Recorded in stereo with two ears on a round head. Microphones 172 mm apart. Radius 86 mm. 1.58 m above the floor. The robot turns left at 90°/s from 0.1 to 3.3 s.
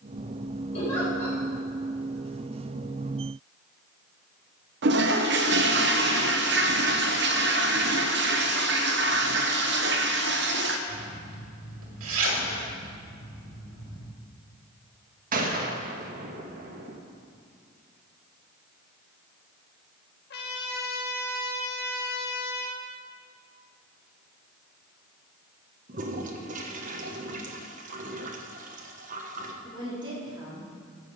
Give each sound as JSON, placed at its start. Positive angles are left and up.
{"t": 0.7, "sound": "a giggle", "side_deg": 35, "distance_m": 4.5}
{"t": 4.8, "sound": "a toilet flushing", "side_deg": -60, "distance_m": 0.9}
{"t": 10.9, "sound": "a zipper", "side_deg": -85, "distance_m": 2.5}
{"t": 15.3, "sound": "a gunshot", "side_deg": -45, "distance_m": 1.4}
{"t": 20.3, "sound": "a trumpet", "side_deg": 55, "distance_m": 1.6}
{"t": 25.9, "sound": "a toilet flushing", "side_deg": -45, "distance_m": 1.3}
{"t": 29.6, "sound": "a woman speaking", "side_deg": -25, "distance_m": 4.0}